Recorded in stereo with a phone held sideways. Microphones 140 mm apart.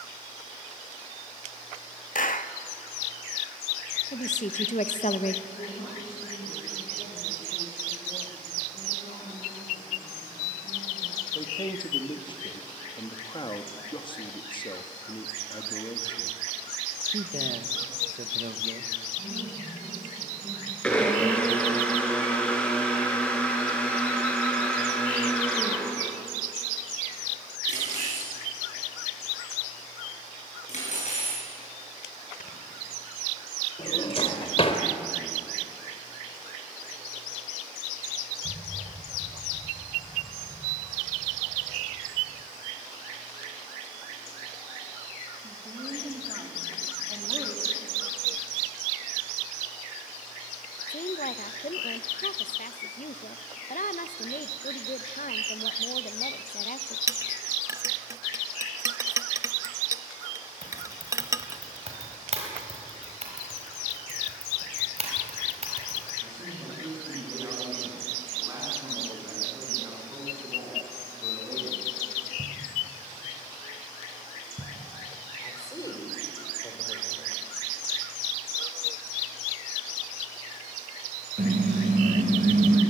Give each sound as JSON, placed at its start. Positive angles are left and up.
{"t": 2.1, "sound": "a clap", "side_deg": 70, "distance_m": 0.9}
{"t": 4.1, "sound": "a woman speaking", "side_deg": 60, "distance_m": 1.0}
{"t": 5.5, "sound": "a woman speaking", "side_deg": 85, "distance_m": 10.0}
{"t": 11.3, "sound": "a man speaking", "side_deg": 35, "distance_m": 1.4}
{"t": 17.1, "sound": "a man speaking", "side_deg": -65, "distance_m": 1.3}
{"t": 19.2, "sound": "a woman speaking", "side_deg": 75, "distance_m": 8.0}
{"t": 20.8, "sound": "a blender", "side_deg": 10, "distance_m": 3.5}
{"t": 27.7, "sound": "cutlery clinking", "side_deg": 55, "distance_m": 9.5}
{"t": 32.4, "sound": "snoring", "side_deg": 85, "distance_m": 4.0}
{"t": 33.8, "sound": "a drawer", "side_deg": 40, "distance_m": 2.0}
{"t": 38.5, "sound": "an explosion", "side_deg": 10, "distance_m": 0.9}
{"t": 45.4, "sound": "a woman speaking", "side_deg": -30, "distance_m": 3.0}
{"t": 50.9, "sound": "a woman speaking", "side_deg": 70, "distance_m": 0.6}
{"t": 57.1, "sound": "a clink", "side_deg": -20, "distance_m": 0.5}
{"t": 60.6, "sound": "typing on a keyboard", "side_deg": -50, "distance_m": 4.0}
{"t": 66.2, "sound": "a man speaking", "side_deg": -20, "distance_m": 10.0}
{"t": 72.4, "sound": "a thud", "side_deg": -30, "distance_m": 3.5}
{"t": 75.4, "sound": "a woman speaking", "side_deg": 25, "distance_m": 4.0}
{"t": 81.4, "sound": "a car horn", "side_deg": -80, "distance_m": 2.5}